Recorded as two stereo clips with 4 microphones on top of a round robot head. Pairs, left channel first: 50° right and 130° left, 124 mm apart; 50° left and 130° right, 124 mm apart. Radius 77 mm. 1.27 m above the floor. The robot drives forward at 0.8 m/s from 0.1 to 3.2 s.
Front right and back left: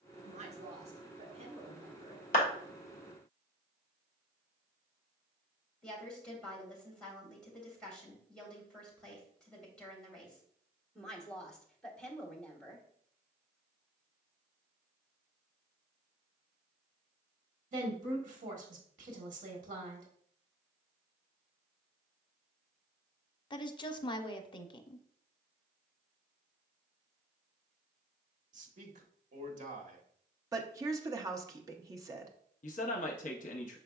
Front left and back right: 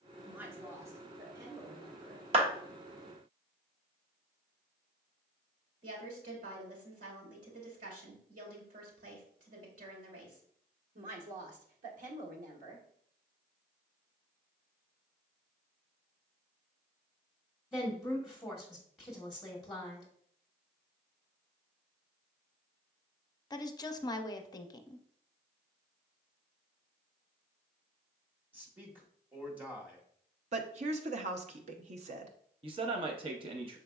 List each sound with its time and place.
0.2 s a woman speaking: 155° left, 0.9 m; by 2.2 s 170° left, 2.5 m
2.3 s a clap: 80° right, 1.1 m; by 2.5 s 90° right, 1.1 m
5.8 s a woman speaking: 135° right, 2.5 m
10.9 s a woman speaking: 135° right, 1.3 m
17.7 s a woman speaking: 145° left, 1.3 m
23.5 s a woman speaking: 5° right, 0.6 m
28.5 s a man speaking: 155° left, 1.3 m
30.5 s a woman speaking: 165° right, 0.7 m
32.6 s a man speaking: 80° right, 0.6 m